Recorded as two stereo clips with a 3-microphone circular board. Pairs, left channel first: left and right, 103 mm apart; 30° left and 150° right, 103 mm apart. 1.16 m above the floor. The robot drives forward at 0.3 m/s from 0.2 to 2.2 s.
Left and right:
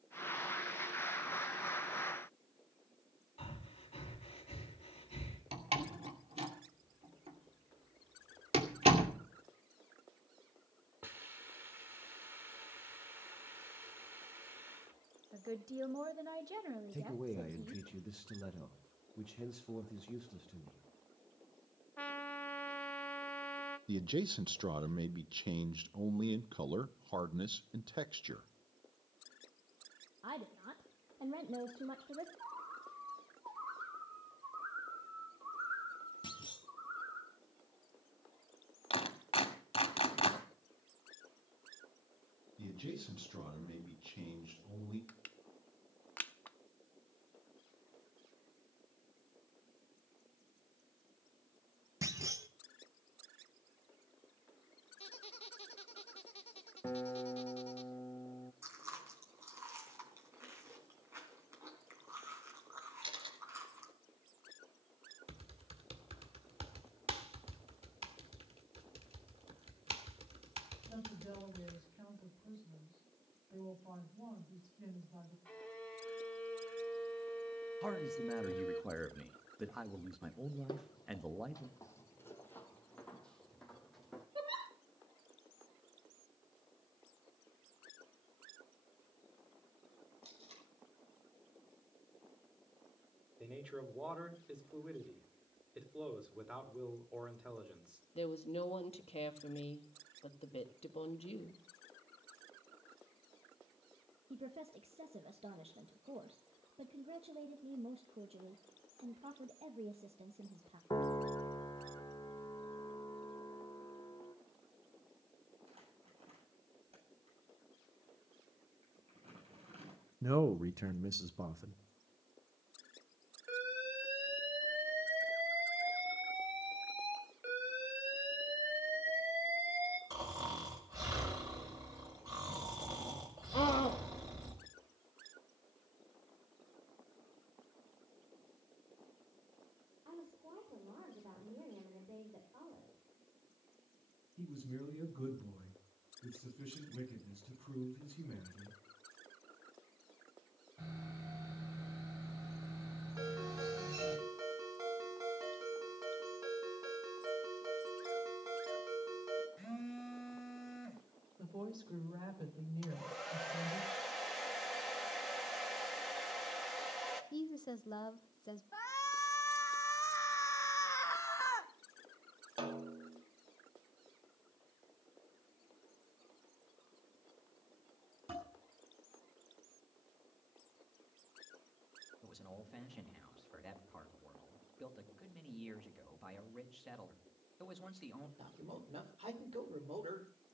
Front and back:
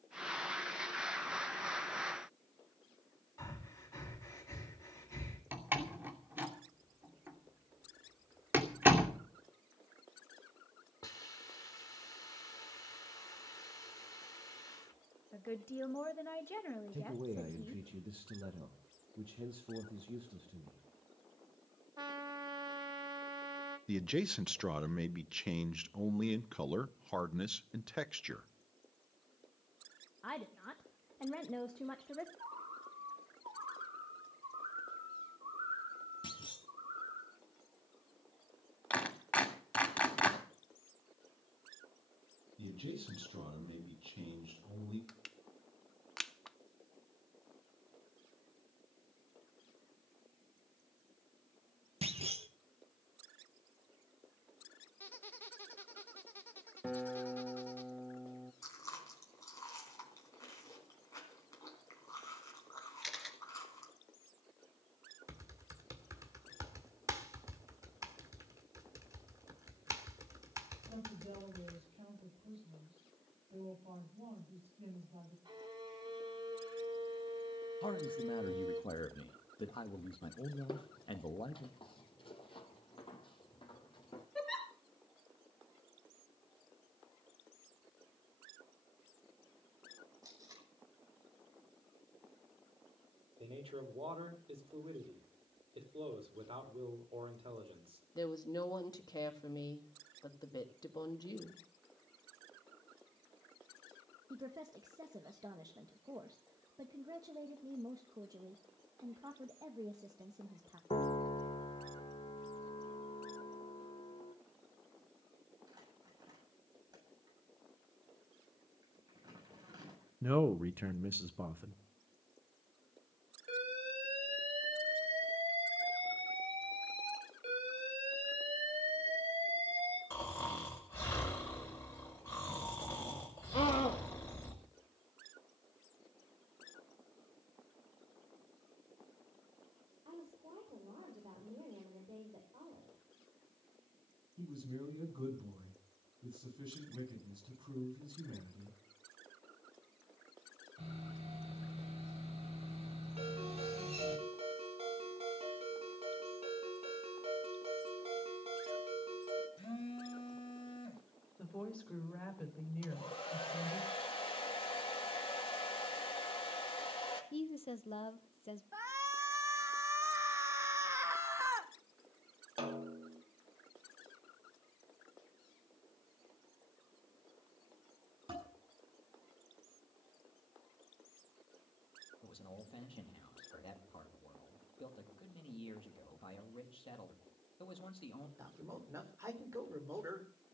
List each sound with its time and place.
3.4 s breathing: 90° left, 3 m
5.5 s a door slam: 80° right, 2.5 m
11.0 s a hiss: 25° right, 1.6 m
15.3 s a woman speaking: 35° right, 1.5 m
16.9 s a man speaking: 175° right, 1.3 m
22.0 s a trumpet: 160° left, 1.2 m
23.9 s a man speaking: 65° right, 0.6 m
30.2 s a woman speaking: 50° right, 1.0 m
32.4 s a bird: 140° right, 4.5 m
36.2 s a clunk: 60° left, 1.0 m
38.9 s a clap: 105° left, 2.5 m
42.6 s a man speaking: 125° right, 7 m
45.1 s crushing: 110° left, 0.6 m
52.0 s a clunk: 150° right, 1.0 m
55.0 s a squeak: 100° left, 0.8 m
56.8 s a guitar: 120° left, 0.5 m
58.6 s chewing: 30° right, 3.5 m
63.0 s a camera shutter: 60° right, 2.5 m
65.3 s typing on a keyboard: 90° right, 1.8 m
70.9 s a woman speaking: 145° right, 8 m
75.5 s a violin: 170° left, 2.5 m
77.8 s a man speaking: 5° right, 1.4 m
80.7 s footsteps: 60° left, 2 m; by 84.2 s 5° right, 2.5 m
84.3 s a giggle: 55° right, 4.5 m
90.2 s tape being pulled: 95° right, 6.5 m
93.4 s a man speaking: 170° right, 3 m
98.2 s a woman speaking: 80° left, 1.7 m
104.3 s a woman speaking: 95° right, 1.4 m
110.9 s a piano: 45° left, 1.2 m
115.7 s crumpling: 100° right, 7.5 m
120.2 s a man speaking: 95° right, 0.7 m
123.5 s an alarm: 160° right, 7.5 m
130.1 s snoring: 35° right, 5.5 m
133.5 s a scream: 60° left, 1.9 m
140.1 s a woman speaking: 130° right, 4 m
144.4 s a man speaking: 110° right, 8.5 m
150.8 s sawing: 145° right, 8.5 m
153.2 s a ringtone: 145° right, 5.5 m
159.6 s a phone buzzing: straight ahead, 2.5 m
161.4 s a woman speaking: 50° right, 5 m
162.8 s a hair dryer: straight ahead, 2.5 m
167.3 s a woman speaking: 45° left, 0.6 m
168.7 s a shout: 150° left, 1.5 m
172.6 s a snare drum: 125° right, 2.5 m
178.3 s dishes clattering: 115° right, 8 m
182.2 s a man speaking: straight ahead, 2 m
188.4 s a man speaking: 90° right, 4 m